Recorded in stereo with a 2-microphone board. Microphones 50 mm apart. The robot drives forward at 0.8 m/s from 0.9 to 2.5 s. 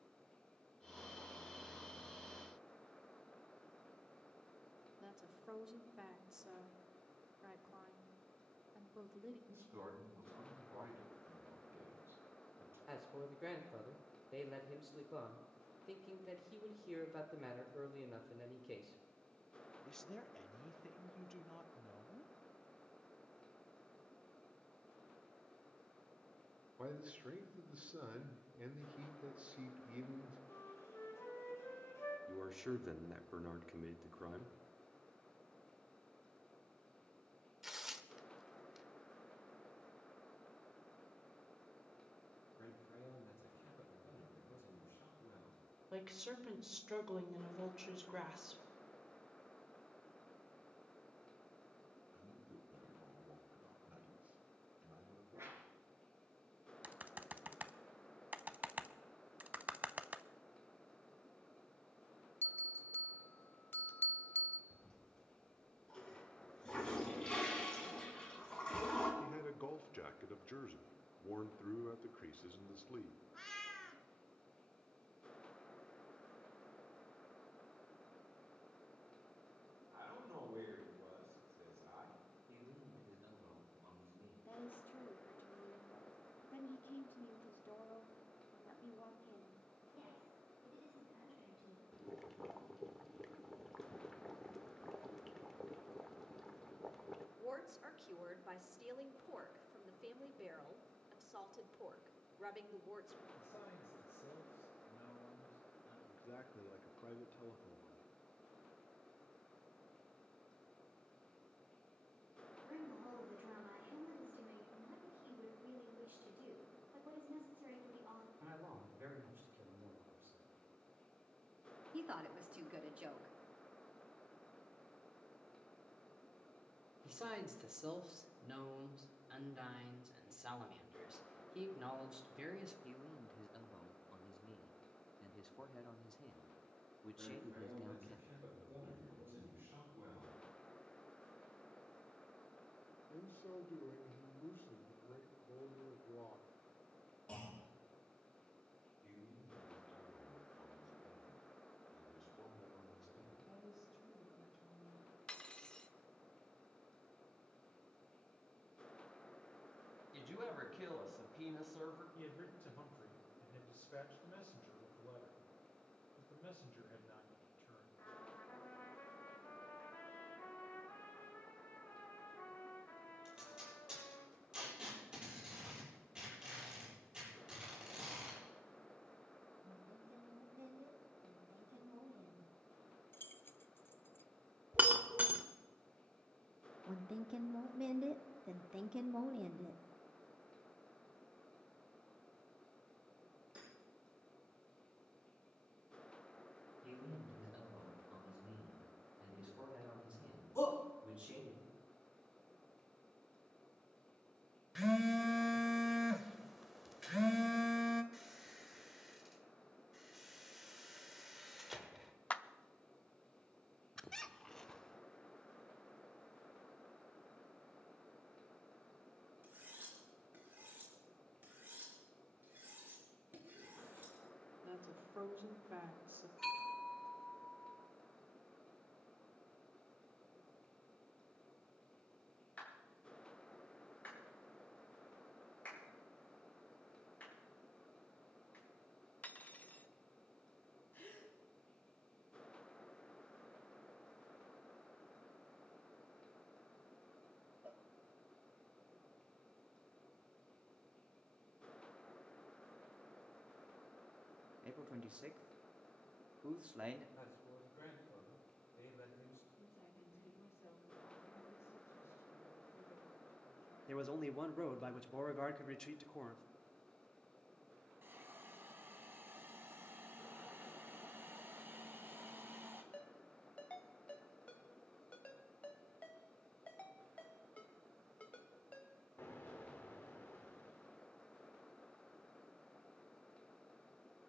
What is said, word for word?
That's a frozen facts, uh, right, Klein? And both living. This garden was unbridled in our days. As for the grandfather, they let him sleep on, thinking that he would hear about the matter early enough in any case. Is there anything you do not know? By the strength of the sun and the heat that seeped even... You are sure then that Bernard committed the crime? Red crayon, that's a capital letter. It was in your shop well. Like serpents struggling in a vulture's grasp. I feel better while walking out nights, and I will go. He had a golf jacket of jersey, worn through at the creases in the sleeve. I don't know where he was, says I. He leaned his elbow on his knee. That is true, for two years old. But then he came to me with his door open and let me walk in. Yes, if it isn't contrary to... Warts are cured by stealing pork from the family barrel of salted pork, rubbing the warts... Besides, the sylphs, gnomes... That's exactly like a private telephone line. During the whole of the drama, Hamlet is doing not what he would really wish to do, but what is necessary for the author. And I longed very much to kill a mortal or so. He thought it was too good a joke. Besides the sylphs, gnomes, undines, and salamanders, he acknowledged various... He leaned his elbow on his knee, and his forehead on his hand, which shaded his down cap. In so doing, he loosened a great boulder of rock. He leaned his elbow on his knee, and his forehead on his hand. That is true, Virginia. Did you ever kill a subpoena server? He had written to Humphrey and had dispatched the messenger with the letter, but the messenger had not yet returned. One Lincoln won't visit, then Lincoln won't end. One thinking won't mend it, then thinking won't end it. He leaned his elbow on his knee, and his forehead on his hand, oh! which shaded... That's a frozen facts. April twenty-sixth. Booth slain. As for the grandfather, they let him... Since I considered myself the author of this suggestion, I will further correct my charge. There was only one road by which Beauregard could retreat to Corinth.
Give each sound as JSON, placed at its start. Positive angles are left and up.
{"t": 5.0, "sound": "a woman speaking", "side_deg": -15, "distance_m": 1.2}
{"t": 9.5, "sound": "a man speaking", "side_deg": -65, "distance_m": 4.0}
{"t": 12.9, "sound": "a man speaking", "side_deg": -5, "distance_m": 1.2}
{"t": 19.8, "sound": "a man speaking", "side_deg": 10, "distance_m": 0.7}
{"t": 26.8, "sound": "a man speaking", "side_deg": -25, "distance_m": 1.4}
{"t": 30.5, "sound": "a flute", "side_deg": 70, "distance_m": 6.0}
{"t": 32.3, "sound": "a man speaking", "side_deg": -10, "distance_m": 1.2}
{"t": 37.6, "sound": "tearing paper", "side_deg": -5, "distance_m": 0.9}
{"t": 42.6, "sound": "a man speaking", "side_deg": 65, "distance_m": 6.0}
{"t": 45.9, "sound": "a woman speaking", "side_deg": -10, "distance_m": 1.8}
{"t": 52.1, "sound": "a man speaking", "side_deg": -35, "distance_m": 3.5}
{"t": 55.3, "sound": "a whoosh", "side_deg": -70, "distance_m": 3.5}
{"t": 56.8, "sound": "typing on a keyboard", "side_deg": -35, "distance_m": 0.5}
{"t": 62.4, "sound": "a bell", "side_deg": 50, "distance_m": 0.5}
{"t": 64.7, "sound": "a toilet flushing", "side_deg": 20, "distance_m": 3.5}
{"t": 69.2, "sound": "a man speaking", "side_deg": 30, "distance_m": 1.1}
{"t": 73.3, "sound": "a cat meowing", "side_deg": 10, "distance_m": 1.2}
{"t": 79.9, "sound": "a man speaking", "side_deg": -75, "distance_m": 8.5}
{"t": 82.5, "sound": "a man speaking", "side_deg": -60, "distance_m": 6.5}
{"t": 84.5, "sound": "a woman speaking", "side_deg": 45, "distance_m": 1.3}
{"t": 89.9, "sound": "a woman speaking", "side_deg": 0, "distance_m": 7.5}
{"t": 91.9, "sound": "boiling", "side_deg": 5, "distance_m": 0.9}
{"t": 97.4, "sound": "a woman speaking", "side_deg": -10, "distance_m": 1.5}
{"t": 103.3, "sound": "a man speaking", "side_deg": 65, "distance_m": 2.5}
{"t": 106.1, "sound": "a man speaking", "side_deg": 40, "distance_m": 1.0}
{"t": 112.7, "sound": "a woman speaking", "side_deg": -40, "distance_m": 5.0}
{"t": 118.4, "sound": "a man speaking", "side_deg": -55, "distance_m": 5.0}
{"t": 121.9, "sound": "a woman speaking", "side_deg": -30, "distance_m": 1.3}
{"t": 127.0, "sound": "a man speaking", "side_deg": -15, "distance_m": 1.7}
{"t": 132.8, "sound": "a man speaking", "side_deg": 15, "distance_m": 0.8}
{"t": 137.2, "sound": "a man speaking", "side_deg": -55, "distance_m": 8.5}
{"t": 143.1, "sound": "a man speaking", "side_deg": 45, "distance_m": 2.0}
{"t": 147.3, "sound": "a clunk", "side_deg": 25, "distance_m": 8.0}
{"t": 149.0, "sound": "a man speaking", "side_deg": 5, "distance_m": 9.5}
{"t": 153.5, "sound": "a woman speaking", "side_deg": -5, "distance_m": 3.0}
{"t": 155.3, "sound": "cutlery clinking", "side_deg": 20, "distance_m": 0.8}
{"t": 160.1, "sound": "a woman speaking", "side_deg": 0, "distance_m": 2.5}
{"t": 162.2, "sound": "a man speaking", "side_deg": 35, "distance_m": 2.0}
{"t": 168.0, "sound": "a trumpet", "side_deg": 55, "distance_m": 2.5}
{"t": 173.2, "sound": "tape being pulled", "side_deg": -15, "distance_m": 9.5}
{"t": 179.6, "sound": "a woman speaking", "side_deg": -75, "distance_m": 3.5}
{"t": 183.1, "sound": "keys jangling", "side_deg": 50, "distance_m": 0.5}
{"t": 184.7, "sound": "breaking glass", "side_deg": -35, "distance_m": 1.0}
{"t": 186.9, "sound": "a woman speaking", "side_deg": -20, "distance_m": 0.7}
{"t": 193.6, "sound": "hammering", "side_deg": -25, "distance_m": 8.5}
{"t": 196.8, "sound": "a man speaking", "side_deg": -25, "distance_m": 9.0}
{"t": 200.6, "sound": "a shout", "side_deg": 75, "distance_m": 5.5}
{"t": 204.8, "sound": "a phone buzzing", "side_deg": -5, "distance_m": 1.0}
{"t": 208.1, "sound": "a squeak", "side_deg": -5, "distance_m": 1.4}
{"t": 212.3, "sound": "a clap", "side_deg": 30, "distance_m": 0.6}
{"t": 214.0, "sound": "a squeak", "side_deg": 10, "distance_m": 0.5}
{"t": 219.4, "sound": "cutlery clinking", "side_deg": -50, "distance_m": 4.0}
{"t": 224.6, "sound": "a woman speaking", "side_deg": -45, "distance_m": 1.2}
{"t": 226.4, "sound": "a bell", "side_deg": 10, "distance_m": 5.0}
{"t": 232.6, "sound": "a clap", "side_deg": 30, "distance_m": 7.5}
{"t": 239.2, "sound": "cutlery clinking", "side_deg": 35, "distance_m": 0.5}
{"t": 240.9, "sound": "a gasp", "side_deg": 45, "distance_m": 2.5}
{"t": 247.6, "sound": "a cowbell", "side_deg": -35, "distance_m": 0.7}
{"t": 254.6, "sound": "a man speaking", "side_deg": -25, "distance_m": 0.9}
{"t": 257.2, "sound": "a man speaking", "side_deg": 75, "distance_m": 7.0}
{"t": 259.6, "sound": "a woman speaking", "side_deg": 70, "distance_m": 6.5}
{"t": 263.9, "sound": "a man speaking", "side_deg": 15, "distance_m": 0.9}
{"t": 268.0, "sound": "a hiss", "side_deg": -50, "distance_m": 1.4}
{"t": 272.9, "sound": "a ringtone", "side_deg": 30, "distance_m": 1.7}
{"t": 279.2, "sound": "an explosion", "side_deg": 55, "distance_m": 1.4}